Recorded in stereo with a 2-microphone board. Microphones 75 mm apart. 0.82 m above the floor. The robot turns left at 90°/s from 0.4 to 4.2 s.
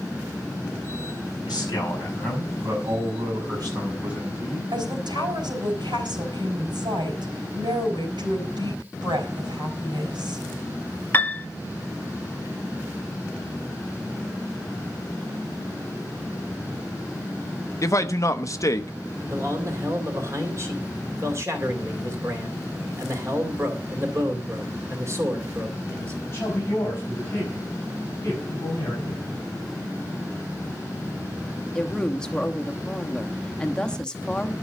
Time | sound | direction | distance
1.5 | a man speaking | 75° left | 6.5 m
4.7 | a woman speaking | 85° right | 4.5 m
11.1 | a piano | 30° left (ahead or behind) | 0.8 m
17.8 | a man speaking | 45° left (ahead or behind) | 0.8 m
19.3 | a man speaking | 40° right (ahead or behind) | 2.5 m
26.3 | a woman speaking | 30° left (ahead or behind) | 5 m
31.7 | a woman speaking | 10° left (ahead or behind) | 1.0 m